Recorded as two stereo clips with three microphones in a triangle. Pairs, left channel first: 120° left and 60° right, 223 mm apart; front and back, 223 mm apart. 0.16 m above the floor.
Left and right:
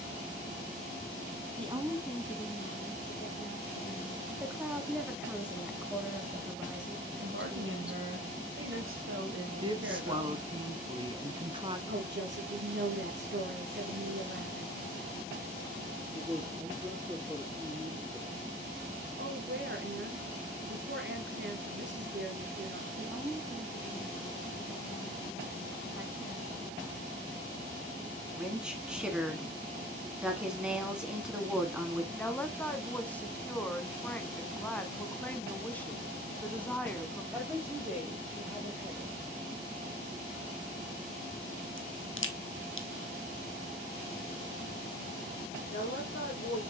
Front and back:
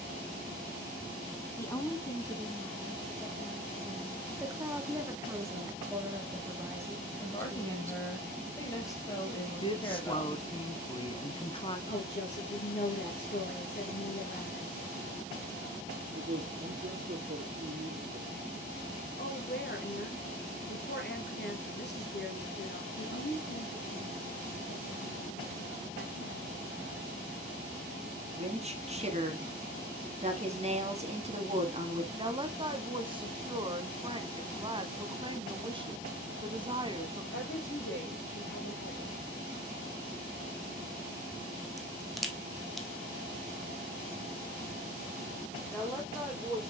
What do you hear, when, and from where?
1.6 s a woman speaking: 60° right, 1.5 m; by 4.3 s 80° left, 4 m
4.4 s a woman speaking: 135° right, 1.1 m
7.2 s a woman speaking: 75° right, 3 m
9.6 s a woman speaking: 25° right, 1.1 m
11.9 s a woman speaking: 35° right, 2.5 m
16.1 s a man speaking: 140° right, 3 m
19.2 s a woman speaking: 35° right, 2.5 m
23.0 s a woman speaking: 20° left, 5 m
28.3 s a woman speaking: 145° right, 2.0 m
32.2 s a woman speaking: 170° right, 1.0 m
37.3 s a woman speaking: 25° left, 5 m
41.8 s a crack: 90° left, 1.1 m
45.7 s a woman speaking: 90° left, 3.5 m